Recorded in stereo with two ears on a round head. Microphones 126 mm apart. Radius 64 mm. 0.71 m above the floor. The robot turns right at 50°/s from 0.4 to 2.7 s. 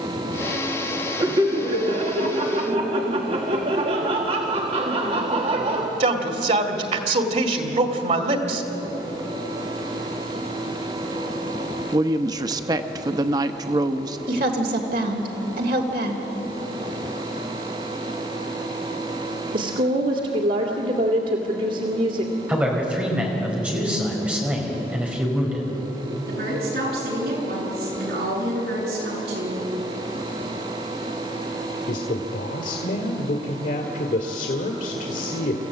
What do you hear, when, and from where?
1.2 s laughter: 140° right, 1.5 m; by 5.9 s 65° right, 1.5 m
6.0 s a man speaking: 50° right (ahead or behind), 2 m
11.9 s a woman speaking: 30° right (ahead or behind), 0.9 m
14.3 s a woman speaking: 70° right (ahead or behind), 3 m
19.5 s a woman speaking: 65° right (ahead or behind), 2 m
22.5 s a man speaking: 10° right (ahead or behind), 4.5 m
26.3 s a woman speaking: 75° right (ahead or behind), 8.5 m
31.9 s a man speaking: 60° left (ahead or behind), 1.8 m